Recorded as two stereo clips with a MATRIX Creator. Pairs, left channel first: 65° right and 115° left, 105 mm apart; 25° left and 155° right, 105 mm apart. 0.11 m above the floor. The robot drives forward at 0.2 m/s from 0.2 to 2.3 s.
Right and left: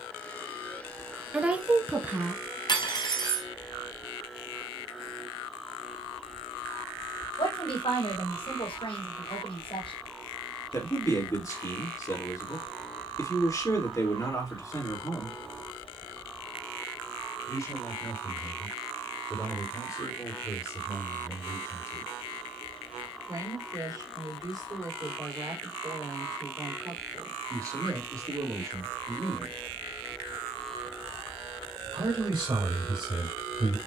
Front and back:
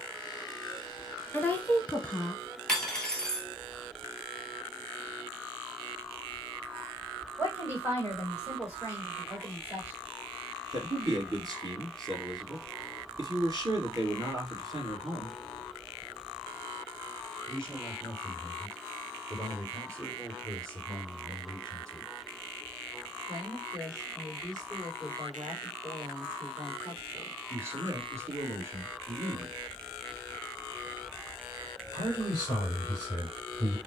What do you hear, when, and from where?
1.3 s a woman speaking: 55° left, 1.2 m; by 2.3 s 80° left, 1.1 m
2.7 s cutlery clinking: 60° right, 1.2 m
7.4 s a woman speaking: 85° right, 4 m
10.7 s a man speaking: 115° right, 2 m
17.5 s a man speaking: 110° right, 2.5 m
23.3 s a woman speaking: 155° left, 2.5 m
27.5 s a man speaking: 150° left, 2 m
31.9 s a man speaking: 130° left, 3.5 m